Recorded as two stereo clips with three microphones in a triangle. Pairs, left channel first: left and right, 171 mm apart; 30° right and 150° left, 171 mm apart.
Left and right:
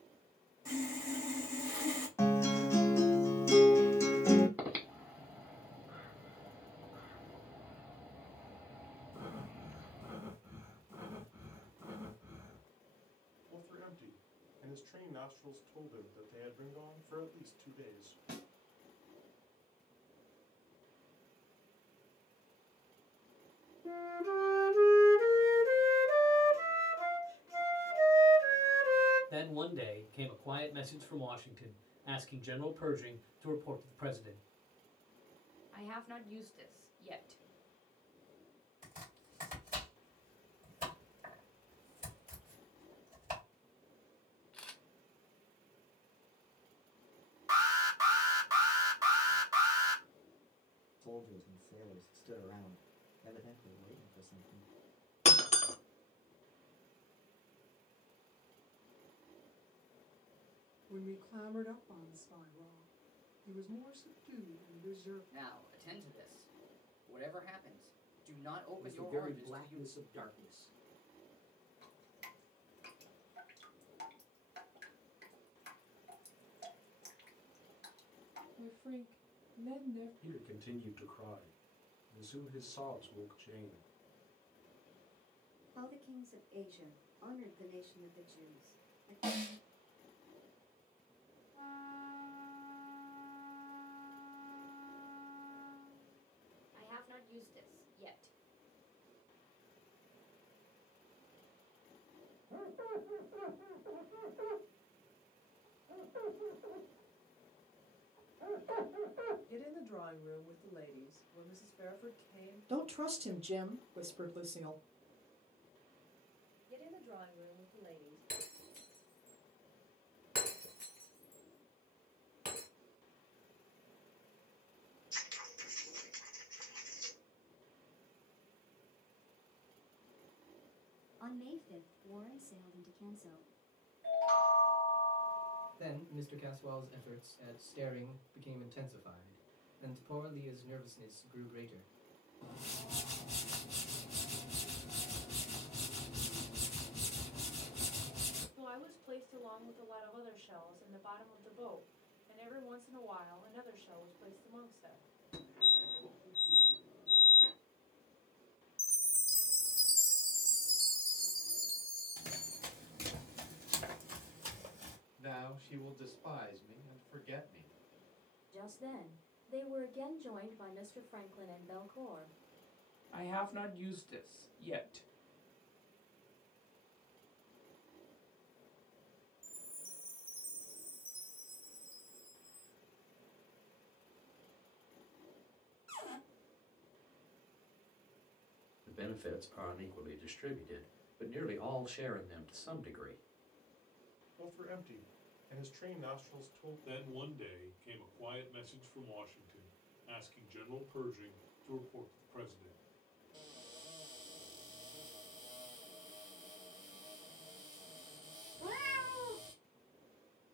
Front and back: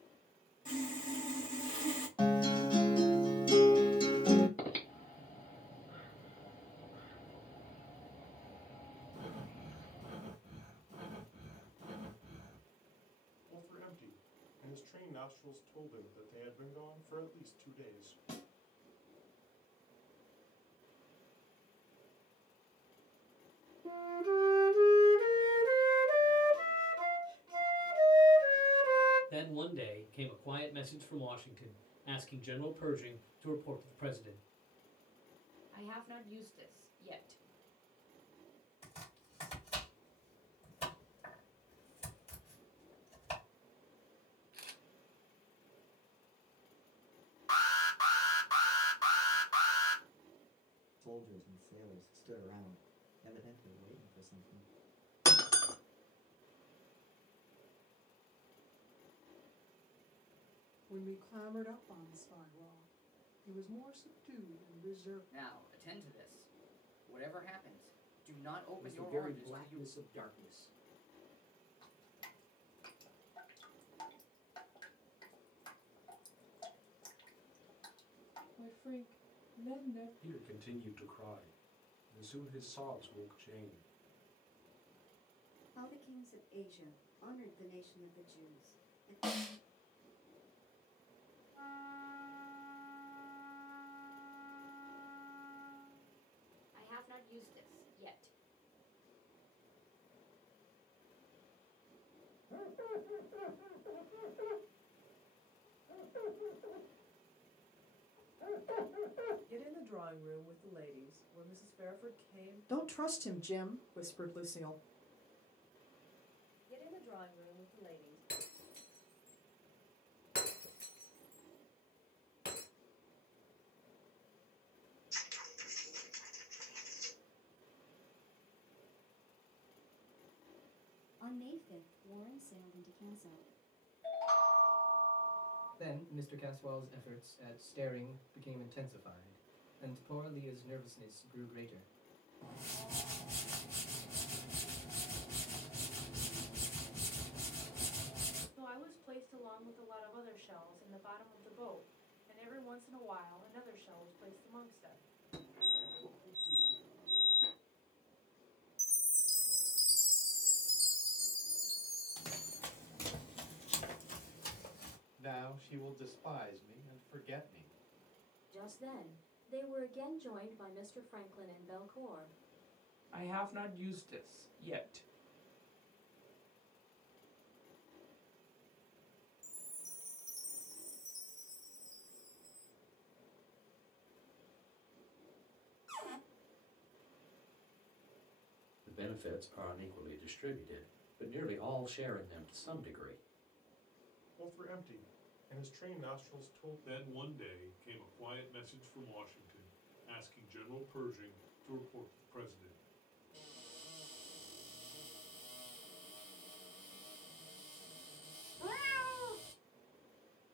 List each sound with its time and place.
0.7 s sawing: 30° right, 1.2 m
2.2 s a guitar: 20° left, 0.7 m
4.6 s breathing: 15° right, 1.2 m
9.1 s breathing: 165° right, 0.7 m
13.5 s a man speaking: 35° right, 1.3 m
18.3 s a snare drum: 80° right, 1.8 m
23.9 s a flute: 155° right, 0.6 m
29.3 s a man speaking: 25° right, 1.1 m
35.7 s a woman speaking: 170° right, 1.1 m
38.8 s chopping: 75° right, 2 m
44.5 s a camera shutter: 175° left, 0.6 m
47.5 s an alarm: 55° right, 0.8 m
51.0 s a man speaking: 130° left, 0.8 m
55.2 s breaking glass: 40° left, 0.5 m
60.9 s a woman speaking: 130° right, 1.2 m
65.3 s a man speaking: 95° right, 1.0 m
68.8 s a man speaking: 35° right, 1.5 m
71.8 s dripping: 95° right, 1.1 m
78.6 s a woman speaking: 80° right, 0.8 m
80.2 s a man speaking: 40° left, 1.4 m
85.8 s a woman speaking: 60° right, 1.2 m
89.2 s a snare drum: 120° right, 1.0 m
91.5 s a flute: 110° right, 1.7 m
96.7 s a woman speaking: 150° right, 1.5 m
102.5 s a squeak: 70° right, 1.1 m
109.5 s a woman speaking: 105° left, 0.8 m
112.7 s a woman speaking: 95° right, 0.9 m
116.7 s a woman speaking: 105° right, 1.7 m
118.3 s breaking glass: 55° right, 1.9 m
125.1 s scissors: 145° right, 1.1 m
131.2 s a woman speaking: 5° right, 1.1 m
134.0 s a chime: 100° right, 2.0 m
135.8 s a man speaking: 85° right, 1.6 m
142.4 s a whoosh: 45° left, 0.9 m
148.6 s a woman speaking: 135° right, 1.5 m
155.3 s a fire alarm: 150° left, 1.6 m
158.8 s a chime: 75° right, 2.0 m
162.2 s running footsteps: 120° right, 1.3 m; by 165.0 s 40° right, 1.3 m
165.2 s a man speaking: 75° right, 2.0 m
168.5 s a woman speaking: 130° right, 1.4 m
173.1 s a woman speaking: 105° left, 0.8 m
179.4 s a chime: 145° right, 1.0 m
185.9 s a cupboard door: 95° right, 2.5 m
188.9 s a man speaking: 170° right, 1.2 m
194.4 s a man speaking: 90° right, 1.9 m
196.8 s a man speaking: 90° right, 1.2 m
203.3 s a cupboard door: 95° right, 1.3 m
208.5 s a cat meowing: 110° right, 1.5 m